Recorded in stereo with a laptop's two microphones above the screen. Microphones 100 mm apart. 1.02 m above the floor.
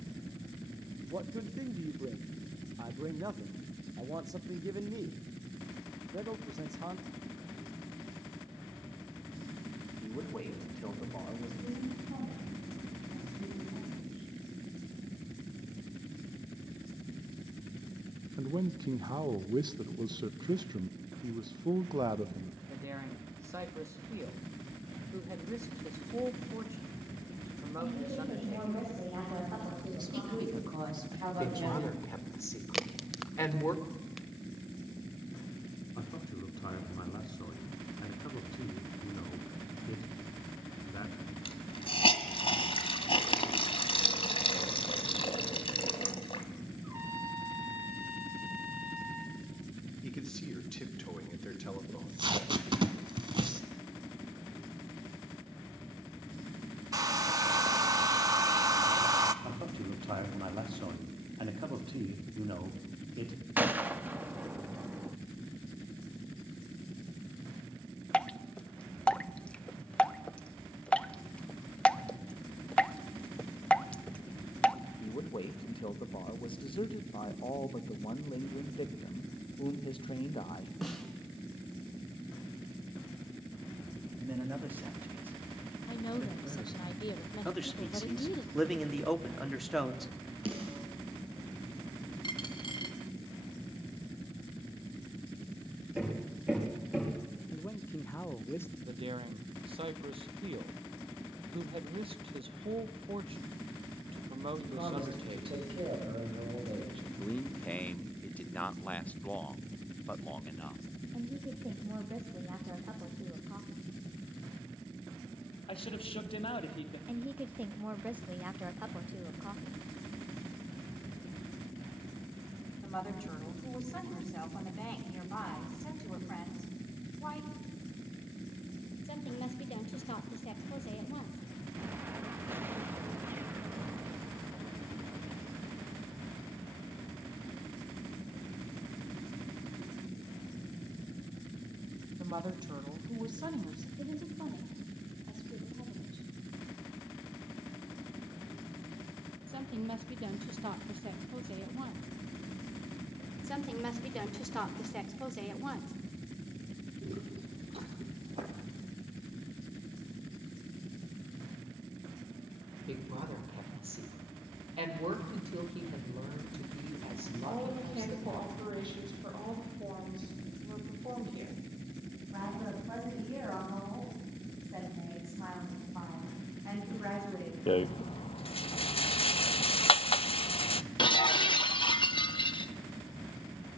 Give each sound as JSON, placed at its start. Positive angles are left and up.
{"t": 1.1, "sound": "a man speaking", "side_deg": -40, "distance_m": 0.6}
{"t": 10.0, "sound": "a man speaking", "side_deg": 5, "distance_m": 2.5}
{"t": 11.6, "sound": "a woman speaking", "side_deg": -75, "distance_m": 8.0}
{"t": 18.4, "sound": "a man speaking", "side_deg": -45, "distance_m": 0.6}
{"t": 22.7, "sound": "a man speaking", "side_deg": -30, "distance_m": 1.6}
{"t": 27.8, "sound": "a woman speaking", "side_deg": -35, "distance_m": 6.0}
{"t": 29.9, "sound": "a woman speaking", "side_deg": -45, "distance_m": 7.0}
{"t": 31.4, "sound": "a woman speaking", "side_deg": 25, "distance_m": 3.0}
{"t": 32.7, "sound": "a crack", "side_deg": 0, "distance_m": 1.1}
{"t": 36.0, "sound": "a man speaking", "side_deg": 40, "distance_m": 2.5}
{"t": 41.5, "sound": "a hiss", "side_deg": 60, "distance_m": 2.0}
{"t": 46.8, "sound": "a trumpet", "side_deg": -30, "distance_m": 3.5}
{"t": 50.0, "sound": "a man speaking", "side_deg": 5, "distance_m": 1.6}
{"t": 51.9, "sound": "tape being pulled", "side_deg": -50, "distance_m": 1.4}
{"t": 56.9, "sound": "a hair dryer", "side_deg": -35, "distance_m": 0.8}
{"t": 59.4, "sound": "a man speaking", "side_deg": -55, "distance_m": 2.0}
{"t": 63.6, "sound": "a gunshot", "side_deg": -20, "distance_m": 1.3}
{"t": 68.1, "sound": "dripping", "side_deg": 10, "distance_m": 0.7}
{"t": 75.0, "sound": "a man speaking", "side_deg": 60, "distance_m": 1.0}
{"t": 80.8, "sound": "a snare drum", "side_deg": 0, "distance_m": 4.5}
{"t": 84.2, "sound": "a man speaking", "side_deg": -20, "distance_m": 2.0}
{"t": 85.9, "sound": "a woman speaking", "side_deg": 45, "distance_m": 0.7}
{"t": 87.5, "sound": "a man speaking", "side_deg": 0, "distance_m": 2.5}
{"t": 90.5, "sound": "a snare drum", "side_deg": -60, "distance_m": 4.5}
{"t": 92.2, "sound": "a dropped coin", "side_deg": 50, "distance_m": 1.4}
{"t": 96.0, "sound": "hammering", "side_deg": -10, "distance_m": 5.5}
{"t": 97.5, "sound": "a man speaking", "side_deg": 20, "distance_m": 0.6}
{"t": 98.8, "sound": "a man speaking", "side_deg": -65, "distance_m": 1.1}
{"t": 104.6, "sound": "a man speaking", "side_deg": -60, "distance_m": 7.0}
{"t": 107.2, "sound": "a man speaking", "side_deg": 15, "distance_m": 0.5}
{"t": 111.1, "sound": "a woman speaking", "side_deg": -25, "distance_m": 1.7}
{"t": 115.7, "sound": "a man speaking", "side_deg": 60, "distance_m": 1.3}
{"t": 117.1, "sound": "a woman speaking", "side_deg": -15, "distance_m": 1.1}
{"t": 122.8, "sound": "a woman speaking", "side_deg": 5, "distance_m": 6.5}
{"t": 129.0, "sound": "a woman speaking", "side_deg": 75, "distance_m": 1.5}
{"t": 131.8, "sound": "an explosion", "side_deg": -20, "distance_m": 0.7}
{"t": 142.2, "sound": "a woman speaking", "side_deg": -45, "distance_m": 1.4}
{"t": 144.0, "sound": "a woman speaking", "side_deg": -40, "distance_m": 2.5}
{"t": 149.5, "sound": "a woman speaking", "side_deg": -60, "distance_m": 1.3}
{"t": 153.4, "sound": "a woman speaking", "side_deg": -5, "distance_m": 3.0}
{"t": 157.0, "sound": "footsteps", "side_deg": -60, "distance_m": 2.5}
{"t": 162.9, "sound": "a woman speaking", "side_deg": -70, "distance_m": 5.0}
{"t": 167.4, "sound": "a woman speaking", "side_deg": -50, "distance_m": 5.5}
{"t": 172.3, "sound": "a woman speaking", "side_deg": -30, "distance_m": 9.0}
{"t": 177.7, "sound": "a rattle", "side_deg": 70, "distance_m": 0.6}
{"t": 181.0, "sound": "breaking glass", "side_deg": 55, "distance_m": 0.8}